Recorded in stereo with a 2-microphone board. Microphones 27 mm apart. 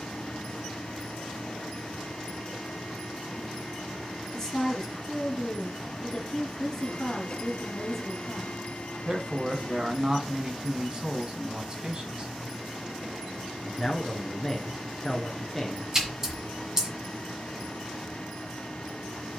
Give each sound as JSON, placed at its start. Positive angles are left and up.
{"t": 4.3, "sound": "a woman speaking", "side_deg": 15, "distance_m": 1.2}
{"t": 9.1, "sound": "a man speaking", "side_deg": -30, "distance_m": 1.3}
{"t": 13.6, "sound": "a man speaking", "side_deg": 5, "distance_m": 2.0}
{"t": 15.9, "sound": "a splash", "side_deg": -20, "distance_m": 1.7}